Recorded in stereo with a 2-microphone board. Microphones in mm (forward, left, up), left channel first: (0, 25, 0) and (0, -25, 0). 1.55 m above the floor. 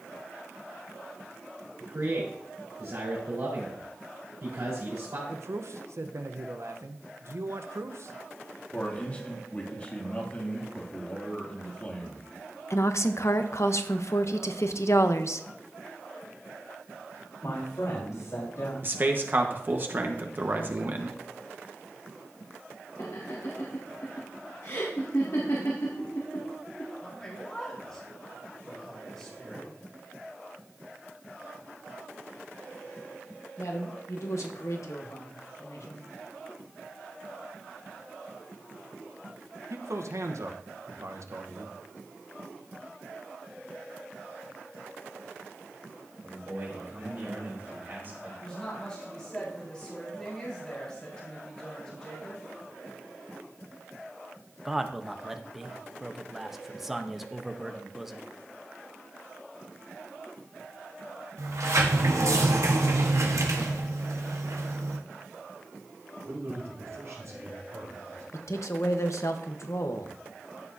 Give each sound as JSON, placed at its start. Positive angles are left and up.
{"t": 1.8, "sound": "a man speaking", "side_deg": -65, "distance_m": 4.5}
{"t": 5.3, "sound": "a man speaking", "side_deg": -60, "distance_m": 0.8}
{"t": 8.7, "sound": "a man speaking", "side_deg": 25, "distance_m": 2.5}
{"t": 12.7, "sound": "a woman speaking", "side_deg": 65, "distance_m": 0.8}
{"t": 17.4, "sound": "a man speaking", "side_deg": 85, "distance_m": 4.0}
{"t": 18.8, "sound": "a man speaking", "side_deg": -40, "distance_m": 1.3}
{"t": 23.0, "sound": "laughter", "side_deg": 75, "distance_m": 2.0}
{"t": 27.0, "sound": "a man speaking", "side_deg": 10, "distance_m": 4.5}
{"t": 33.6, "sound": "a man speaking", "side_deg": 80, "distance_m": 1.7}
{"t": 39.7, "sound": "a man speaking", "side_deg": -65, "distance_m": 1.0}
{"t": 46.2, "sound": "a man speaking", "side_deg": -40, "distance_m": 3.5}
{"t": 48.4, "sound": "a woman speaking", "side_deg": 15, "distance_m": 4.0}
{"t": 54.6, "sound": "a man speaking", "side_deg": -5, "distance_m": 0.9}
{"t": 61.4, "sound": "a sliding door", "side_deg": -85, "distance_m": 1.4}
{"t": 66.2, "sound": "a man speaking", "side_deg": -70, "distance_m": 5.5}
{"t": 68.3, "sound": "a man speaking", "side_deg": 75, "distance_m": 1.1}